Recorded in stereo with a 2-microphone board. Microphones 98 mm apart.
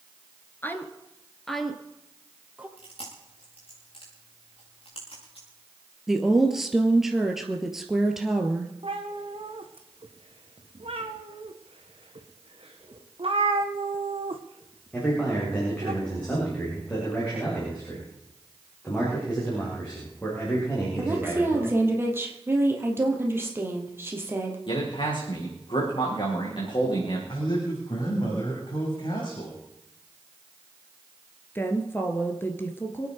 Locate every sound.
0.6 s a woman speaking: 20° left (ahead or behind), 1.6 m; by 2.7 s 15° right (ahead or behind), 2.5 m
2.8 s chewing: 70° left (ahead or behind), 6 m
6.1 s a woman speaking: 5° right (ahead or behind), 1.7 m
8.8 s a cat meowing: 65° right (ahead or behind), 2 m
14.9 s a man speaking: 15° left (ahead or behind), 7 m
21.0 s a woman speaking: 25° right (ahead or behind), 3.5 m
24.7 s a man speaking: 55° left (ahead or behind), 6 m
27.3 s a man speaking: 50° left (ahead or behind), 7 m
31.6 s a woman speaking: 20° left (ahead or behind), 2 m